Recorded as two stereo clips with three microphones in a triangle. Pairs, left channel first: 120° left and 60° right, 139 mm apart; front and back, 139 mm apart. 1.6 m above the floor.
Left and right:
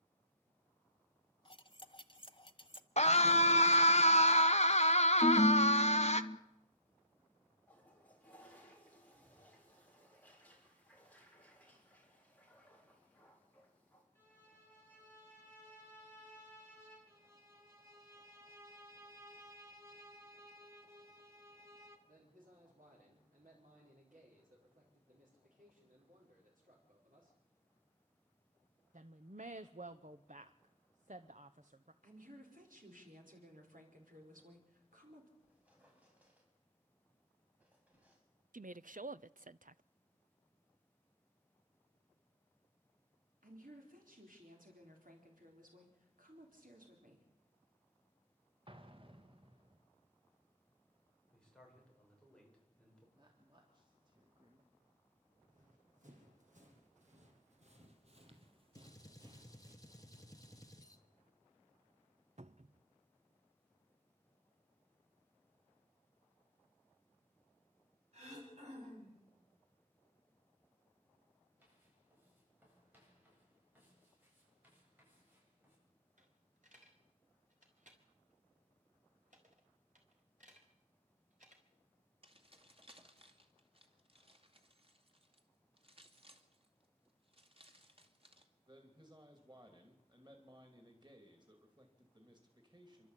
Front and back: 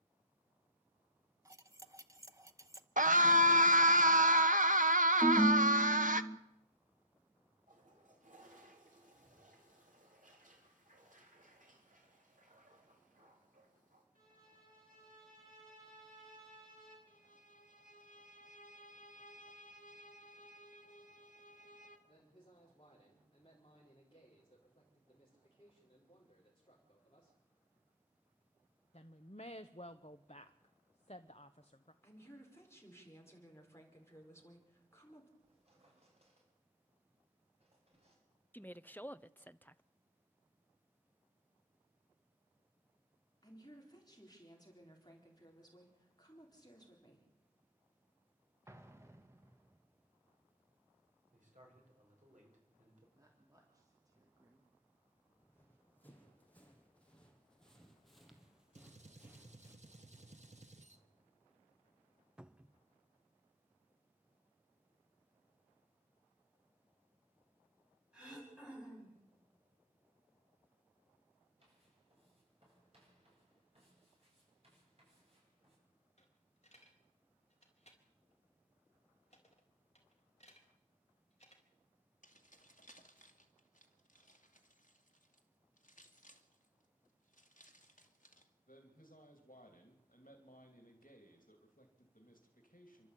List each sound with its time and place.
1.4 s cutlery clinking: 130° left, 0.8 m
3.0 s a scream: 160° left, 1.3 m
5.2 s a ringtone: 70° left, 0.7 m
7.7 s a toilet flushing: 160° right, 4 m
14.2 s a violin: 165° right, 9 m
17.1 s a violin: 5° left, 2.5 m
22.1 s a man speaking: 55° right, 5 m
28.9 s a woman speaking: 35° right, 0.7 m
32.0 s a woman speaking: 70° right, 4.5 m
35.4 s a squeak: 140° right, 5.5 m
38.5 s a woman speaking: 75° right, 0.5 m
43.4 s a woman speaking: 60° right, 4 m
48.7 s an explosion: 110° right, 1.5 m
51.3 s a man speaking: 155° right, 7.5 m
53.1 s a woman speaking: 115° right, 3 m
55.4 s running footsteps: 75° right, 5 m; by 59.8 s 120° right, 2 m
58.8 s a gunshot: straight behind, 1.3 m
62.4 s a cupboard door: 100° right, 0.6 m
68.1 s throat clearing: 95° right, 8.5 m
71.6 s writing: 135° right, 9 m
76.2 s a dropped coin: 40° right, 4 m
82.2 s keys jangling: 15° right, 2 m
88.7 s a man speaking: 5° right, 3 m